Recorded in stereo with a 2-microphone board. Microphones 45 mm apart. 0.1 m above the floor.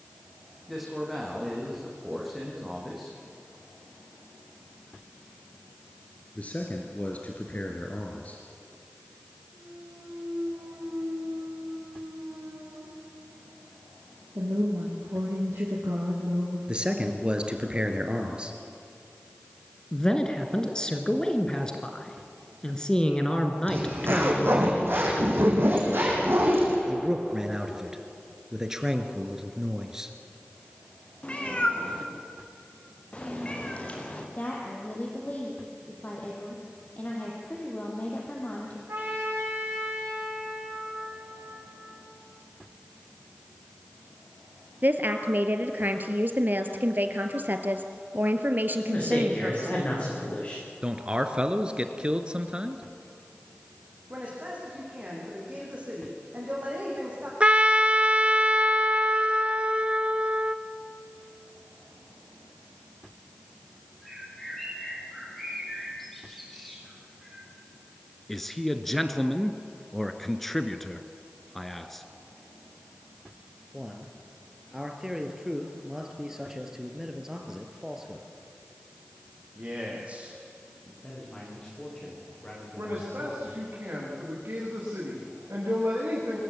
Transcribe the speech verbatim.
This Orval is, of course, in his office. The second was to prepare their arms. The moonlight poured into the broad road. The second was to prepare their arms. Then it happened Sir Gawain passed by, and seeing an armed knight turned away. A brook ran out of it, with a tranquil little noise. That I really believe, replied Edward, and I have pretty well made up my mind. This act made it a crime to use the mails to convey contraceptives or information concerning contraceptives. Don't our fellows get killed sometimes? Run as fast as you can to the gate of the city, and don't let anything stop. Is he a gentleman or a contributor? I asked. One. Our theory of truth must be such as to admit of its opposite, falsehood. Yes. That is my misfortune. Run as fast as you can to the gate of the city, and don't let anything...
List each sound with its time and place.
0.7 s a man speaking: centre (ahead or behind), 5 m
6.3 s a man speaking: 35° left (ahead or behind), 1.9 m
9.5 s a clunk: 70° right (ahead or behind), 5.5 m
14.3 s a woman speaking: 70° right (ahead or behind), 4 m
16.7 s a man speaking: 20° right (ahead or behind), 2 m
19.9 s a man speaking: 20° left (ahead or behind), 1.5 m
23.7 s a zipper: 65° right (ahead or behind), 5 m
26.9 s a man speaking: 15° right (ahead or behind), 1.6 m
31.2 s a cat meowing: 30° left (ahead or behind), 3.5 m
34.4 s a woman speaking: 30° left (ahead or behind), 4 m
38.9 s a trumpet: 65° right (ahead or behind), 5.5 m
44.8 s a woman speaking: 45° right (ahead or behind), 1.6 m
48.9 s a man speaking: 40° left (ahead or behind), 9.5 m
50.8 s a man speaking: 25° right (ahead or behind), 1.2 m
54.1 s a man speaking: 30° right (ahead or behind), 6.5 m
57.4 s a trumpet: 30° right (ahead or behind), 0.8 m
64.0 s a bird: centre (ahead or behind), 4.5 m
68.3 s a man speaking: 5° left (ahead or behind), 1.1 m
73.7 s a man speaking: 10° right (ahead or behind), 2 m
79.5 s a man speaking: 30° right (ahead or behind), 5 m
81.0 s a man speaking: 20° left (ahead or behind), 9.5 m
82.8 s a man speaking: 65° right (ahead or behind), 9 m